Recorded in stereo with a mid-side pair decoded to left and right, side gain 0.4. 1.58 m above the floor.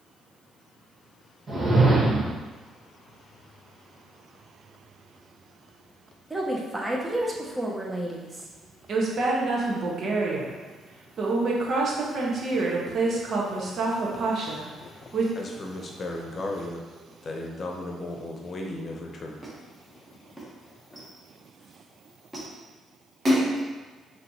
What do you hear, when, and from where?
1.5 s a whoosh: 40° right, 1.7 m
6.3 s a woman speaking: 15° right, 1.0 m
8.9 s a woman speaking: 55° right, 1.3 m
15.3 s a man speaking: 50° left, 0.8 m
19.4 s a squeak: 15° right, 1.5 m
23.2 s a splash: 30° right, 1.5 m